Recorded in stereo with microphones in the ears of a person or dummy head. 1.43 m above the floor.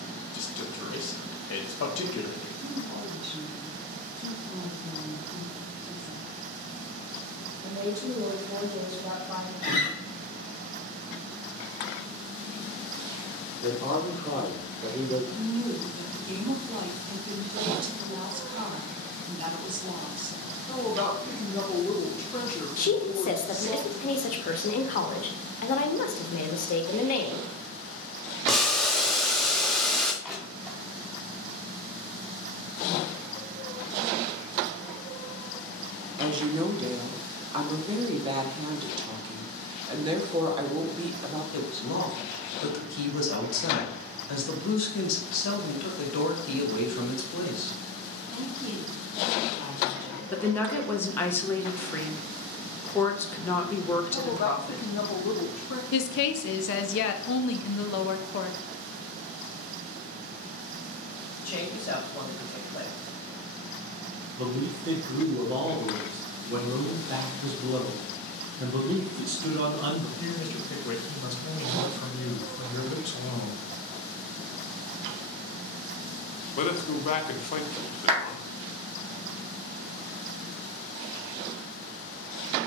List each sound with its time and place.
0.3 s a man speaking: 75° left (ahead or behind), 1.5 m
2.6 s a woman speaking: 20° right (ahead or behind), 0.9 m
7.6 s a woman speaking: 20° right (ahead or behind), 1.4 m
9.6 s a guitar: 50° left (ahead or behind), 1.9 m
13.6 s a man speaking: 35° right (ahead or behind), 1.5 m
15.3 s a woman speaking: 30° right (ahead or behind), 0.9 m
20.7 s a woman speaking: 15° left (ahead or behind), 0.9 m
22.8 s a woman speaking: 50° left (ahead or behind), 0.7 m
28.5 s boiling: centre (ahead or behind), 0.5 m
30.2 s crushing: 5° left (ahead or behind), 1.1 m
36.2 s a woman speaking: 25° right (ahead or behind), 0.6 m
41.5 s a woman speaking: 80° left, 1.4 m
48.3 s a woman speaking: 15° right (ahead or behind), 2 m
50.3 s a woman speaking: 10° left (ahead or behind), 0.6 m
54.1 s a woman speaking: 60° left (ahead or behind), 0.5 m
55.9 s a woman speaking: 70° left (ahead or behind), 0.6 m
61.4 s a man speaking: 50° left (ahead or behind), 1.9 m
64.4 s a man speaking: 65° right (ahead or behind), 1.5 m
70.2 s a man speaking: 80° left, 1.3 m
76.6 s a man speaking: 45° left (ahead or behind), 0.6 m
78.1 s a clap: 40° right (ahead or behind), 0.8 m